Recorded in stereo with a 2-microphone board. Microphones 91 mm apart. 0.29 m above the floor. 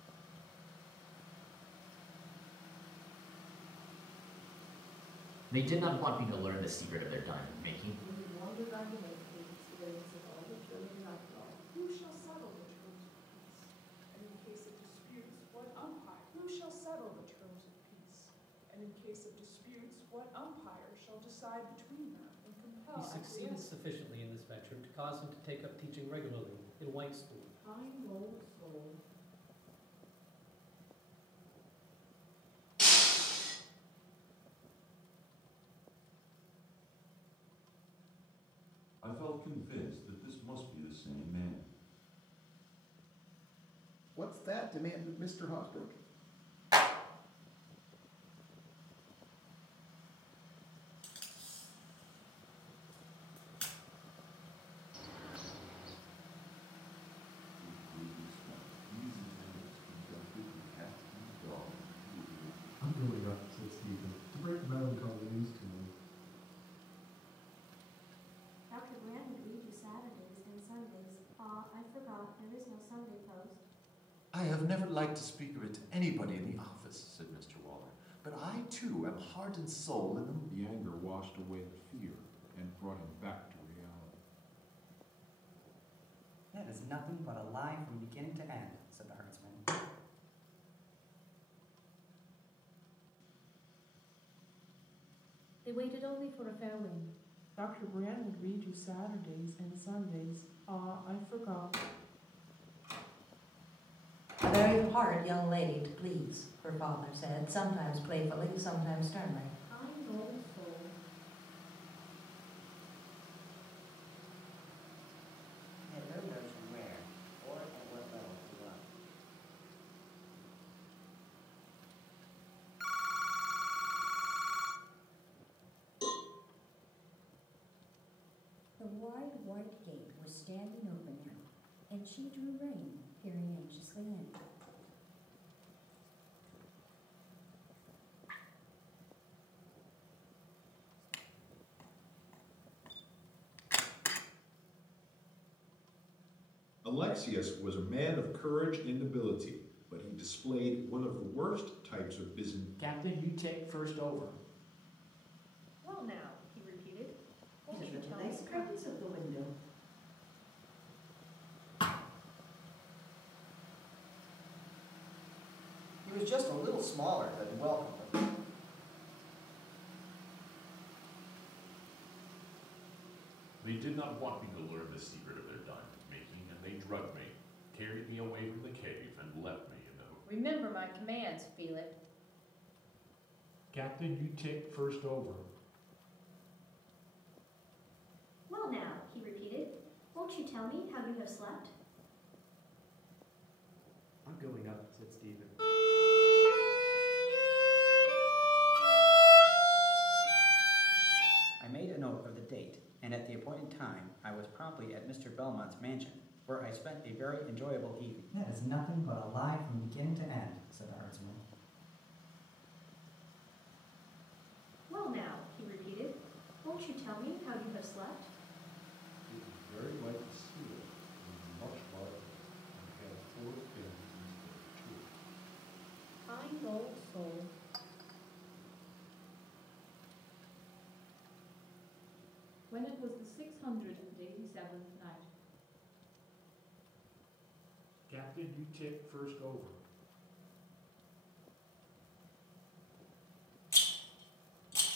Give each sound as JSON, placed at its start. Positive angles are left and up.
{"t": 5.5, "sound": "a man speaking", "side_deg": -35, "distance_m": 2.5}
{"t": 8.0, "sound": "a woman speaking", "side_deg": 5, "distance_m": 3.0}
{"t": 11.7, "sound": "a woman speaking", "side_deg": 30, "distance_m": 1.9}
{"t": 16.3, "sound": "a woman speaking", "side_deg": -35, "distance_m": 1.6}
{"t": 22.9, "sound": "a man speaking", "side_deg": -35, "distance_m": 1.4}
{"t": 27.6, "sound": "a woman speaking", "side_deg": -15, "distance_m": 3.5}
{"t": 32.8, "sound": "breaking glass", "side_deg": 5, "distance_m": 4.0}
{"t": 39.0, "sound": "a man speaking", "side_deg": 30, "distance_m": 1.9}
{"t": 44.2, "sound": "a man speaking", "side_deg": 35, "distance_m": 1.0}
{"t": 46.7, "sound": "a clap", "side_deg": -45, "distance_m": 1.4}
{"t": 51.0, "sound": "tape being pulled", "side_deg": 10, "distance_m": 4.5}
{"t": 54.9, "sound": "a bird", "side_deg": -10, "distance_m": 1.2}
{"t": 57.6, "sound": "a man speaking", "side_deg": 15, "distance_m": 3.5}
{"t": 62.8, "sound": "a man speaking", "side_deg": 45, "distance_m": 2.5}
{"t": 68.7, "sound": "a woman speaking", "side_deg": -30, "distance_m": 2.5}
{"t": 74.3, "sound": "a man speaking", "side_deg": 0, "distance_m": 1.5}
{"t": 80.5, "sound": "a man speaking", "side_deg": 10, "distance_m": 1.9}
{"t": 86.5, "sound": "a man speaking", "side_deg": -25, "distance_m": 1.3}
{"t": 89.7, "sound": "chopping", "side_deg": 25, "distance_m": 1.9}
{"t": 95.7, "sound": "a woman speaking", "side_deg": 20, "distance_m": 1.3}
{"t": 97.6, "sound": "a woman speaking", "side_deg": 20, "distance_m": 1.3}
{"t": 101.7, "sound": "a door slam", "side_deg": -30, "distance_m": 1.4}
{"t": 104.4, "sound": "a woman speaking", "side_deg": 20, "distance_m": 2.0}
{"t": 109.6, "sound": "a woman speaking", "side_deg": 10, "distance_m": 2.5}
{"t": 115.9, "sound": "a man speaking", "side_deg": 0, "distance_m": 1.7}
{"t": 122.8, "sound": "a phone ringing", "side_deg": -5, "distance_m": 0.5}
{"t": 126.0, "sound": "a cowbell", "side_deg": 50, "distance_m": 1.7}
{"t": 128.8, "sound": "a woman speaking", "side_deg": 25, "distance_m": 1.5}
{"t": 134.3, "sound": "a crack", "side_deg": -5, "distance_m": 4.5}
{"t": 141.1, "sound": "a camera shutter", "side_deg": 25, "distance_m": 0.5}
{"t": 146.8, "sound": "a man speaking", "side_deg": -5, "distance_m": 2.5}
{"t": 152.8, "sound": "a man speaking", "side_deg": 40, "distance_m": 1.6}
{"t": 155.8, "sound": "a woman speaking", "side_deg": -20, "distance_m": 1.2}
{"t": 157.7, "sound": "a woman speaking", "side_deg": -20, "distance_m": 4.0}
{"t": 161.8, "sound": "a thud", "side_deg": 75, "distance_m": 1.1}
{"t": 166.1, "sound": "a man speaking", "side_deg": -25, "distance_m": 1.2}
{"t": 168.1, "sound": "a snare drum", "side_deg": -20, "distance_m": 2.0}
{"t": 173.6, "sound": "a man speaking", "side_deg": -40, "distance_m": 1.1}
{"t": 180.3, "sound": "a woman speaking", "side_deg": -35, "distance_m": 1.1}
{"t": 183.7, "sound": "a man speaking", "side_deg": 15, "distance_m": 1.7}
{"t": 188.5, "sound": "a woman speaking", "side_deg": 15, "distance_m": 2.5}
{"t": 194.2, "sound": "a man speaking", "side_deg": -25, "distance_m": 1.8}
{"t": 195.6, "sound": "a violin", "side_deg": 50, "distance_m": 1.8}
{"t": 201.6, "sound": "a man speaking", "side_deg": 15, "distance_m": 1.1}
{"t": 208.3, "sound": "a man speaking", "side_deg": 55, "distance_m": 1.7}
{"t": 214.9, "sound": "a woman speaking", "side_deg": -20, "distance_m": 3.0}
{"t": 219.3, "sound": "a man speaking", "side_deg": 15, "distance_m": 1.6}
{"t": 226.2, "sound": "a woman speaking", "side_deg": 10, "distance_m": 0.9}
{"t": 227.7, "sound": "a clink", "side_deg": -40, "distance_m": 0.6}
{"t": 232.7, "sound": "a woman speaking", "side_deg": -30, "distance_m": 3.5}
{"t": 238.1, "sound": "a man speaking", "side_deg": -25, "distance_m": 3.0}
{"t": 243.7, "sound": "a rattle", "side_deg": 35, "distance_m": 1.7}